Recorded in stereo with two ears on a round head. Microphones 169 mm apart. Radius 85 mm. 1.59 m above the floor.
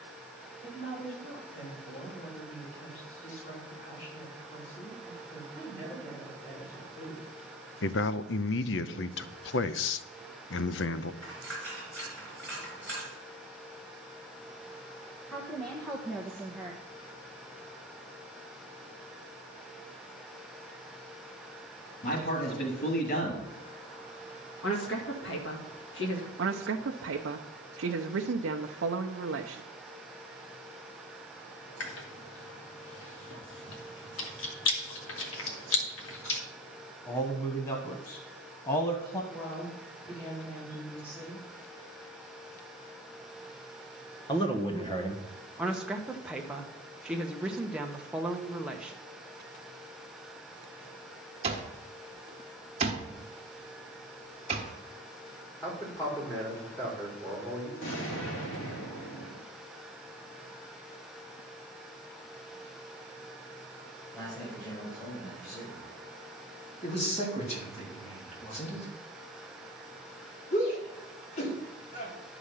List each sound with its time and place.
0.6 s a woman speaking: 35° left (ahead or behind), 4 m
5.5 s a woman speaking: 30° left (ahead or behind), 5 m
7.8 s a man speaking: 65° left (ahead or behind), 0.5 m
11.2 s a dropped coin: 10° left (ahead or behind), 4 m
15.3 s a woman speaking: 5° left (ahead or behind), 1.0 m
22.0 s a man speaking: 55° left (ahead or behind), 3.5 m
24.6 s a woman speaking: 70° left (ahead or behind), 1.8 m
26.4 s a woman speaking: 70° right (ahead or behind), 0.7 m
31.8 s chewing: 80° left, 2.0 m
37.1 s a man speaking: 25° left (ahead or behind), 1.2 m
39.3 s a woman speaking: 10° left (ahead or behind), 4 m
44.3 s a man speaking: 25° left (ahead or behind), 1.2 m
45.6 s a woman speaking: 5° right (ahead or behind), 1.0 m
51.4 s an alarm clock: 30° right (ahead or behind), 1.4 m
55.6 s a man speaking: 15° left (ahead or behind), 3.5 m
57.8 s an explosion: 80° left, 2.5 m
64.1 s a man speaking: 15° left (ahead or behind), 5.5 m
66.8 s a man speaking: 35° left (ahead or behind), 3 m
70.5 s a shout: 40° left (ahead or behind), 3.5 m